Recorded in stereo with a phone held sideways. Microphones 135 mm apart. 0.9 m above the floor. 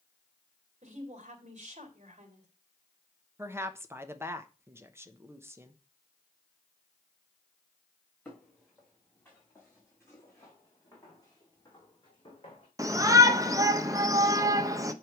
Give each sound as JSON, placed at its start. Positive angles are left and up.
{"t": 0.8, "sound": "a woman speaking", "side_deg": -60, "distance_m": 3.0}
{"t": 3.4, "sound": "a woman speaking", "side_deg": -20, "distance_m": 0.9}
{"t": 8.2, "sound": "footsteps", "side_deg": 10, "distance_m": 4.5}
{"t": 12.8, "sound": "a shout", "side_deg": -25, "distance_m": 0.9}